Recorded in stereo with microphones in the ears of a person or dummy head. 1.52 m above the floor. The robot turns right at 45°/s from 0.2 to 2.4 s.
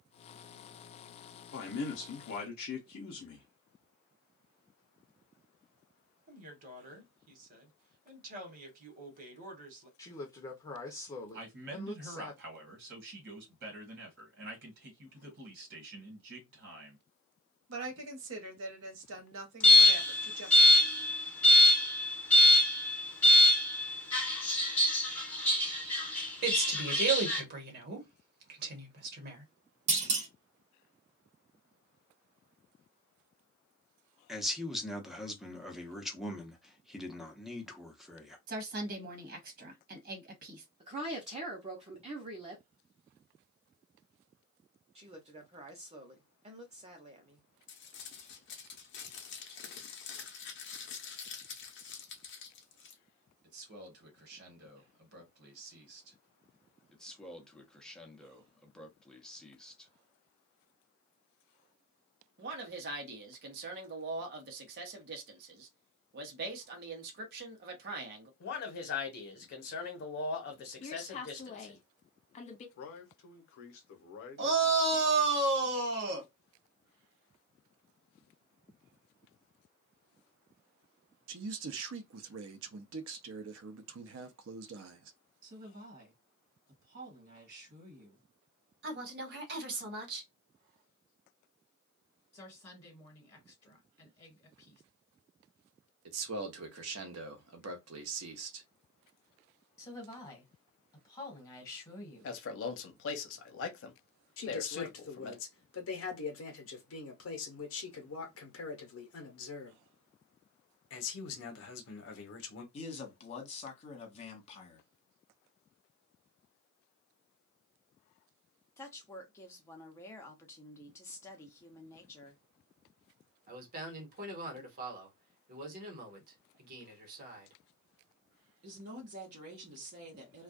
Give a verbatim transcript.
If I'm innocent, why did she accuse me? "I'm your daughter," he said, "and tell me if you obeyed orders." She lifted up her eyes slowly. "I've mended her sad. up, however, so she goes better than ever, and I can take you to the police station in jig time." "But I can consider that it has done nothing whatever to justify." "It's to be a daily paper, you know," continued Mister Mayor. As he was now the husband of a rich woman, he did not need to work very hard. "It's our Sunday morning extra, an egg apiece." A cry of terror broke from every lip. She lifted up her eyes slowly and looked sadly at me. It swelled to a crescendo, abruptly ceased. It swelled to a crescendo, abruptly ceased. One of his ideas concerning the law of the successive distances was based on the inscription of a triangle. One of his ideas concerning the law of the successive Years distances. Away, and the big strive to increase the variety. Oh! She used to shriek with rage when Dick stared at her between half-closed eyes. "So have I. Appalling, I assure you." "I want to know her ever so much." "It's our Sunday morning extra, an egg apiece." It swelled to a crescendo, abruptly ceased. "So have I. Appalling, I assure you." "As for lonesome places, I like them. She they disliked the woods, but they had the advantage of being a place in which she could walk comparatively unobserved. As he was now the husband of a rich woman, he is a bloodsucker and a vampire. Such work gives one a rare opportunity to study human nature. I was bound in point of honor to follow. It was in a moment, again at her side. It is no exaggeration to say that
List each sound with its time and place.
1.5 s a man speaking: 75° left, 0.6 m; by 3.5 s 115° left, 0.6 m
6.3 s a woman speaking: 50° right (ahead or behind), 1.3 m
10.0 s a man speaking: 25° left (ahead or behind), 0.6 m
11.3 s a man speaking: 55° right (ahead or behind), 1.5 m
17.7 s a woman speaking: 80° right, 1.1 m
19.6 s an alarm: 10° left (ahead or behind), 1.2 m
26.4 s a woman speaking: 60° right (ahead or behind), 1.3 m
29.9 s a clunk: 40° right (ahead or behind), 1.1 m
34.3 s a man speaking: centre (ahead or behind), 0.8 m
38.5 s a woman speaking: 55° right (ahead or behind), 1.5 m
40.8 s a woman speaking: 35° right (ahead or behind), 0.6 m
45.0 s a man speaking: 25° right (ahead or behind), 0.7 m
47.7 s crumpling: 60° left (ahead or behind), 0.6 m
53.4 s a man speaking: 55° right (ahead or behind), 1.4 m
56.9 s a man speaking: 5° left (ahead or behind), 0.7 m
62.4 s a man speaking: 60° right (ahead or behind), 0.8 m
68.4 s a man speaking: 60° left (ahead or behind), 1.0 m
70.8 s a woman speaking: 40° left (ahead or behind), 1.1 m
72.8 s a man speaking: 65° left (ahead or behind), 0.8 m
74.4 s a shout: 60° right (ahead or behind), 1.4 m
81.3 s a man speaking: 75° right (ahead or behind), 0.5 m
85.4 s a woman speaking: 60° right (ahead or behind), 1.5 m
88.8 s a woman speaking: 65° right (ahead or behind), 1.3 m
92.3 s a woman speaking: 25° left (ahead or behind), 1.3 m
96.0 s a man speaking: 85° right, 0.8 m
99.8 s a woman speaking: 20° left (ahead or behind), 1.3 m
102.2 s a man speaking: 70° left (ahead or behind), 0.8 m
104.4 s a man speaking: 75° left (ahead or behind), 0.8 m
110.9 s a man speaking: 75° left (ahead or behind), 0.9 m
112.7 s a man speaking: 35° left (ahead or behind), 1.1 m
118.8 s a woman speaking: 10° left (ahead or behind), 0.8 m
123.5 s a man speaking: 55° right (ahead or behind), 1.2 m
128.6 s a woman speaking: 55° right (ahead or behind), 1.0 m